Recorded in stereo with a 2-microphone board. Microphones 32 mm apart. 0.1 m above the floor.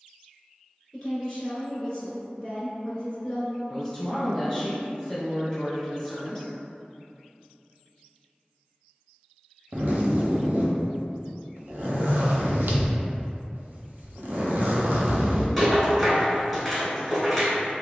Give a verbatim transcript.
It can be shown whistling, then waited a little more. Goes tomorrow, does she? Said Lord George to the servant.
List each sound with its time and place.
0.9 s a woman speaking: 20° left (ahead or behind), 1.7 m
3.7 s a woman speaking: 20° left (ahead or behind), 1.3 m
9.7 s a zipper: 65° right (ahead or behind), 0.6 m
15.6 s a rattle: centre (ahead or behind), 1.1 m